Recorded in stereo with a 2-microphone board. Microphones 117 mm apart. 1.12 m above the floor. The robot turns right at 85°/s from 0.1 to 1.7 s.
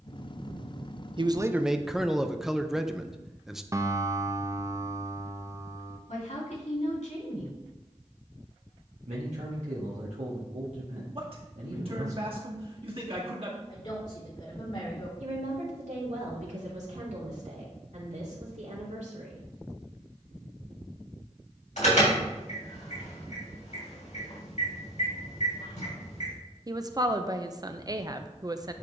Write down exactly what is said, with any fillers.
He was later made colonel of a colored regiment and But how could he know Jamie? And even Terence Bascom? You think I could not? I don't see the good of America. He remembered the day well because it was Candlemas Day, and this was the anniversary. He was followed by his son Ahab, who was sent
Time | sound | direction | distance
1.2 | a man speaking | 50° right | 0.5 m
3.7 | a guitar | 25° right (ahead or behind) | 0.5 m
6.1 | a woman speaking | 80° left | 3 m
9.1 | a man speaking | 85° right | 1.5 m
11.2 | a man speaking | 50° right (ahead or behind) | 2 m
13.7 | a woman speaking | 45° left (ahead or behind) | 3.5 m
15.2 | a woman speaking | 85° right | 2.5 m
21.8 | an alarm | 75° left (ahead or behind) | 3 m
26.7 | a woman speaking | 30° right (ahead or behind) | 0.6 m